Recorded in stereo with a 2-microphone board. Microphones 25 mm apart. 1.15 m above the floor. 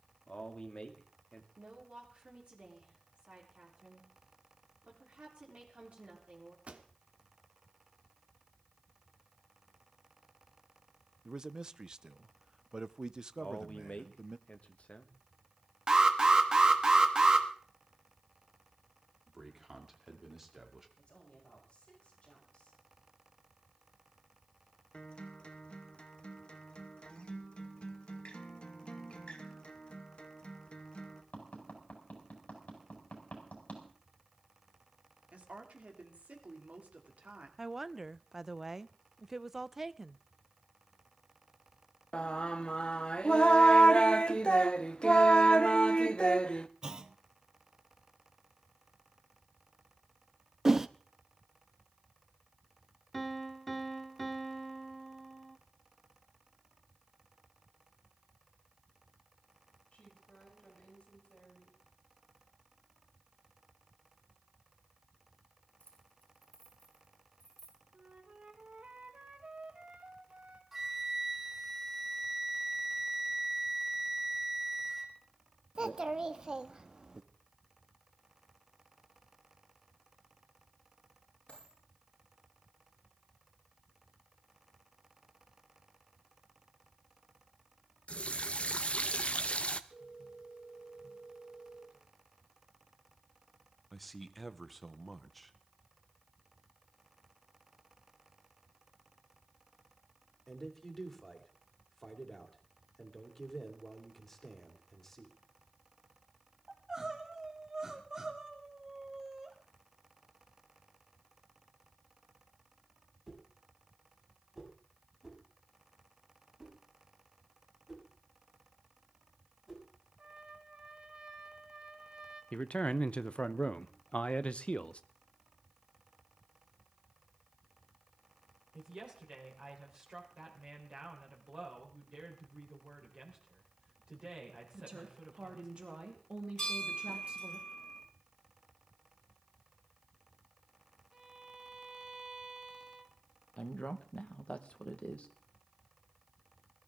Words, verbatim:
all we make? And no walk for me today, sighed Catherine. But perhaps it may come to nothing. There is a mystery still, but if we discover all the we man, make, the mi- answered Sam. Brake hunt had been established. It's only about six jumps. As Archer had been sickly most of the time. I wonder, by the way, if it was all taken. Terrific. I see ever so much. And if you do fight, fight it out, and don't give in while you can stand and see. He returned into the front room, eye at his heels. If yesterday I'd have struck that man down at a blow who dared to breathe a word against her, today I'd set my foot upon hard and dry, only show the tracks for... I'm drunk now, that's what it is.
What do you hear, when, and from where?
0.3 s a man speaking: 40° left (ahead or behind), 2 m
1.6 s a woman speaking: 60° right (ahead or behind), 3.5 m
6.7 s a pop: 60° right (ahead or behind), 1.2 m
11.2 s a man speaking: 30° right (ahead or behind), 0.5 m
13.4 s a man speaking: 60° left (ahead or behind), 1.3 m
15.9 s an alarm: 30° right (ahead or behind), 1.7 m
19.3 s a man speaking: 15° right (ahead or behind), 2.5 m
21.0 s a woman speaking: 50° left (ahead or behind), 6 m
24.9 s a guitar: 50° left (ahead or behind), 1.6 m
31.3 s tapping: 80° left, 5 m
35.3 s a woman speaking: 80° right, 2.5 m
37.6 s a woman speaking: 10° right (ahead or behind), 0.5 m
42.1 s singing: 40° left (ahead or behind), 0.6 m
46.8 s a clunk: 30° right (ahead or behind), 0.6 m
50.6 s a whoosh: 15° right (ahead or behind), 0.5 m
53.1 s a piano: 5° left (ahead or behind), 1.0 m
59.9 s a woman speaking: 55° left (ahead or behind), 9 m
65.8 s keys jangling: 75° left (ahead or behind), 6 m
67.9 s a flute: 65° right (ahead or behind), 1.6 m
70.7 s a flute: 15° right (ahead or behind), 3.5 m
75.8 s a child speaking: 30° right (ahead or behind), 0.9 m
81.5 s a dropped coin: 60° left (ahead or behind), 9 m
88.1 s a running tap: 55° left (ahead or behind), 0.7 m
89.9 s a phone ringing: 70° right (ahead or behind), 9.5 m
93.9 s a man speaking: centre (ahead or behind), 0.9 m
100.5 s a man speaking: 10° left (ahead or behind), 2.5 m
106.7 s crying: 25° right (ahead or behind), 3 m
113.3 s a whoosh: 15° right (ahead or behind), 6.5 m
120.2 s a trumpet: 55° right (ahead or behind), 4.5 m
122.5 s a man speaking: 55° left (ahead or behind), 0.7 m
128.7 s a woman speaking: 45° right (ahead or behind), 4 m
134.7 s a woman speaking: 50° right (ahead or behind), 2 m
136.6 s a bell: 30° left (ahead or behind), 7.5 m
141.1 s a violin: 25° right (ahead or behind), 1.9 m
143.6 s a woman speaking: 60° left (ahead or behind), 1.3 m